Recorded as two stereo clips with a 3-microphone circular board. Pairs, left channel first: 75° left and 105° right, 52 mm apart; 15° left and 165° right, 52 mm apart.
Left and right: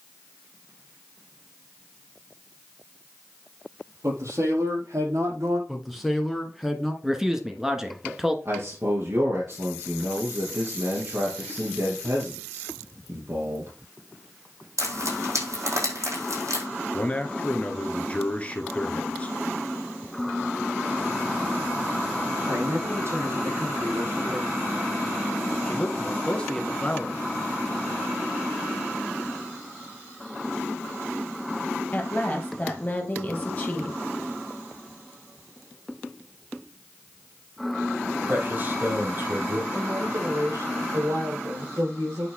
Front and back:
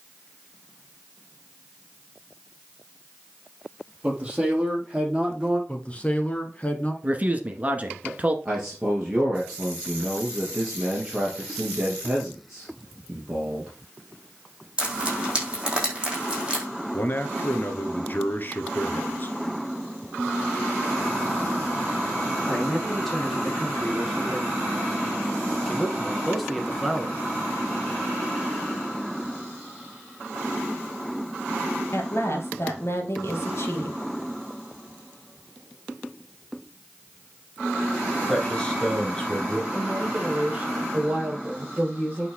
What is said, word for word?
But the sailor had not gone, but the sailor had not... Refused me, lodging, but told... I suppose your excellency knows that this man traffics in dead peasants, he bawled. One after another, the jurors shook their heads. I never returned to the country where she lived. She looked more closely at the flower. At last, that landing is achieved. Precious stones were written. In my village, the wild ones were using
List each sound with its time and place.
4.0 s a man speaking: 95° right, 3.5 m
5.7 s a man speaking: 15° right, 1.7 m
7.0 s a man speaking: 175° right, 1.5 m
8.4 s a man speaking: 90° right, 3 m
14.8 s frying: 95° right, 4 m
16.9 s a man speaking: 25° left, 1.4 m
22.5 s a man speaking: 70° right, 3.5 m
25.7 s a man speaking: 105° left, 1.3 m
31.9 s a woman speaking: 20° left, 2.5 m
38.3 s a man speaking: 55° right, 4 m
39.7 s a woman speaking: 95° right, 5.5 m